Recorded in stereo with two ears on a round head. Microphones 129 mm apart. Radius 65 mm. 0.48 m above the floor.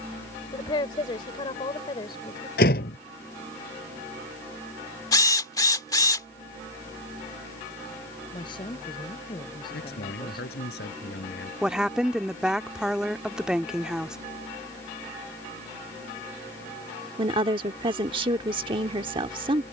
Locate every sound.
0.5 s a woman speaking: 35° left (ahead or behind)
2.6 s a door slam: 70° left (ahead or behind)
5.1 s a drill: 25° left (ahead or behind)
8.3 s a woman speaking: 35° left (ahead or behind)
9.7 s a man speaking: 85° left
11.6 s a woman speaking: 5° right (ahead or behind)
17.2 s a woman speaking: 35° right (ahead or behind)